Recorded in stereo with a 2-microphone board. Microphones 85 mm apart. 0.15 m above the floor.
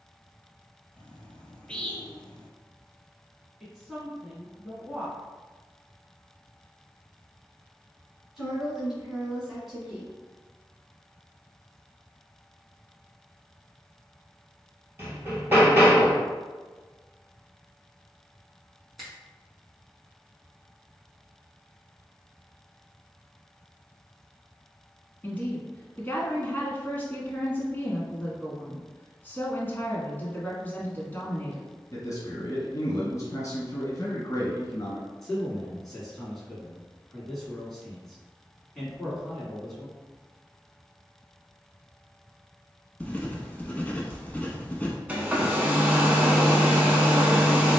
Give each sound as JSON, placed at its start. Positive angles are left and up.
{"t": 1.0, "sound": "a bird", "side_deg": 10, "distance_m": 0.7}
{"t": 3.6, "sound": "a woman speaking", "side_deg": 0, "distance_m": 1.1}
{"t": 8.4, "sound": "a woman speaking", "side_deg": -5, "distance_m": 1.7}
{"t": 15.0, "sound": "hammering", "side_deg": -25, "distance_m": 1.5}
{"t": 19.0, "sound": "a finger snap", "side_deg": 0, "distance_m": 1.3}
{"t": 25.2, "sound": "a woman speaking", "side_deg": 25, "distance_m": 1.1}
{"t": 31.9, "sound": "a man speaking", "side_deg": 40, "distance_m": 1.6}
{"t": 35.2, "sound": "a man speaking", "side_deg": 5, "distance_m": 1.5}
{"t": 43.0, "sound": "writing", "side_deg": 20, "distance_m": 0.6}
{"t": 45.1, "sound": "a hair dryer", "side_deg": -20, "distance_m": 0.7}